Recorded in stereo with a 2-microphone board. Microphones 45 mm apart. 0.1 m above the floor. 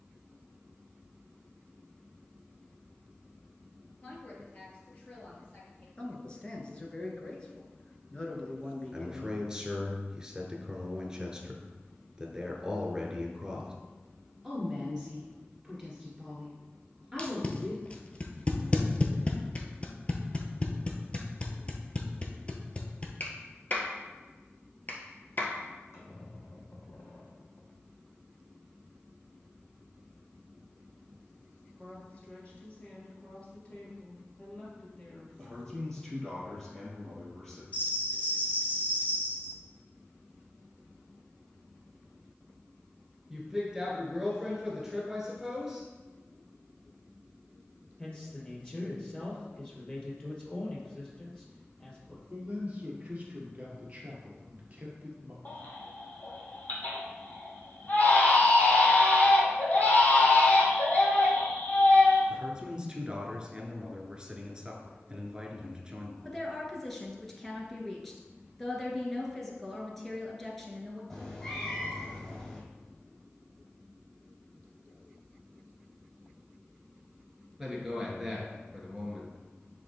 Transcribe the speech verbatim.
Oh, well, Stan, these are very graceful, notably one I'm beginning with, afraid, sir, he said to Colonel Winchester, that they are already across. "Oh, Mamsie," protested Polly. "I won't do it." Garth stretched his hand across the table and left it there. The herdsman's two daughters and her mother were sitting. You picked out your girlfriend for the trip, I suppose? Hence the nature itself is related to its own existence as per. So then Sir Tristram got the chapel and kept it locked. The herdsman's two daughters and her mother were sitting at supper and invited him to join them. But there are positions which cannot be reached, though there be no physical or material objection in the way. Let it go at that for the moment.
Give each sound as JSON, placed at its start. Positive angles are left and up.
{"t": 4.0, "sound": "a woman speaking", "side_deg": 35, "distance_m": 2.0}
{"t": 6.0, "sound": "a man speaking", "side_deg": 20, "distance_m": 1.2}
{"t": 8.9, "sound": "a man speaking", "side_deg": -15, "distance_m": 1.2}
{"t": 14.4, "sound": "a woman speaking", "side_deg": 5, "distance_m": 1.5}
{"t": 17.2, "sound": "tape being pulled", "side_deg": 30, "distance_m": 0.8}
{"t": 23.2, "sound": "a clap", "side_deg": 45, "distance_m": 1.3}
{"t": 25.9, "sound": "a squeak", "side_deg": 75, "distance_m": 2.0}
{"t": 31.8, "sound": "a woman speaking", "side_deg": 30, "distance_m": 2.5}
{"t": 35.4, "sound": "a man speaking", "side_deg": 10, "distance_m": 2.5}
{"t": 37.7, "sound": "a bell", "side_deg": -35, "distance_m": 2.0}
{"t": 43.3, "sound": "a woman speaking", "side_deg": -10, "distance_m": 1.5}
{"t": 48.0, "sound": "a man speaking", "side_deg": 20, "distance_m": 2.5}
{"t": 52.3, "sound": "a man speaking", "side_deg": -30, "distance_m": 2.0}
{"t": 55.5, "sound": "a baby crying", "side_deg": 40, "distance_m": 1.6}
{"t": 62.3, "sound": "a man speaking", "side_deg": -20, "distance_m": 1.1}
{"t": 66.2, "sound": "a woman speaking", "side_deg": 5, "distance_m": 1.2}
{"t": 71.1, "sound": "a cat meowing", "side_deg": 15, "distance_m": 2.0}
{"t": 77.6, "sound": "a man speaking", "side_deg": -5, "distance_m": 1.6}